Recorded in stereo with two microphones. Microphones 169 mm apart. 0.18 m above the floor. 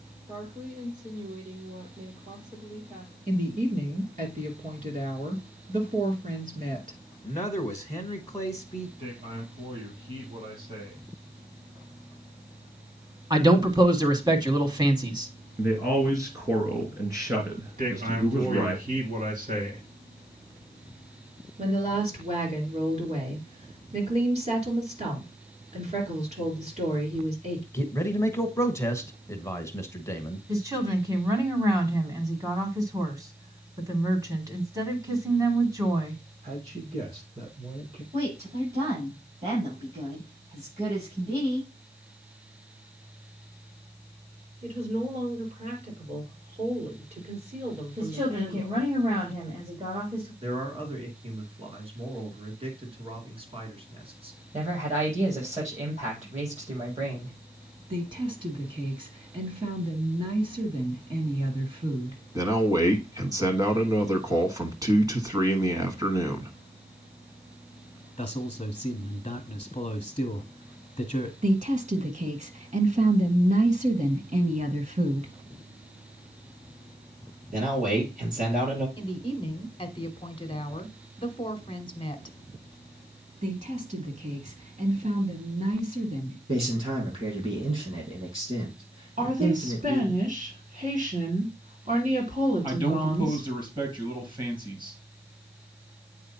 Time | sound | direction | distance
0.3 | a woman speaking | 50° right (ahead or behind) | 6 m
3.3 | a woman speaking | 50° right (ahead or behind) | 2.5 m
7.2 | a man speaking | 20° left (ahead or behind) | 1.0 m
9.0 | a man speaking | 35° right (ahead or behind) | 4.5 m
13.3 | a man speaking | 25° right (ahead or behind) | 1.1 m
15.6 | a man speaking | 20° right (ahead or behind) | 3 m
17.8 | a man speaking | 50° right (ahead or behind) | 2.5 m
21.6 | a woman speaking | 40° right (ahead or behind) | 3.5 m
27.7 | a man speaking | 15° left (ahead or behind) | 1.0 m
30.5 | a woman speaking | 20° right (ahead or behind) | 1.6 m
36.4 | a man speaking | 40° right (ahead or behind) | 6 m
38.1 | a woman speaking | 40° right (ahead or behind) | 5.5 m
44.6 | a woman speaking | 40° right (ahead or behind) | 4 m
48.0 | a woman speaking | 40° right (ahead or behind) | 4 m
50.4 | a man speaking | 35° right (ahead or behind) | 2.5 m
54.5 | a man speaking | 45° right (ahead or behind) | 5.5 m
57.9 | a woman speaking | 30° right (ahead or behind) | 2 m
62.4 | a man speaking | 20° right (ahead or behind) | 1.4 m
68.2 | a man speaking | 30° left (ahead or behind) | 1.3 m
71.4 | a woman speaking | 45° right (ahead or behind) | 1.5 m
77.5 | a man speaking | 55° right (ahead or behind) | 5 m
79.0 | a woman speaking | 30° left (ahead or behind) | 1.3 m
83.4 | a woman speaking | 45° right (ahead or behind) | 2 m
86.5 | a man speaking | 35° right (ahead or behind) | 5.5 m
89.2 | a woman speaking | 50° right (ahead or behind) | 2 m
92.6 | a man speaking | 25° right (ahead or behind) | 3 m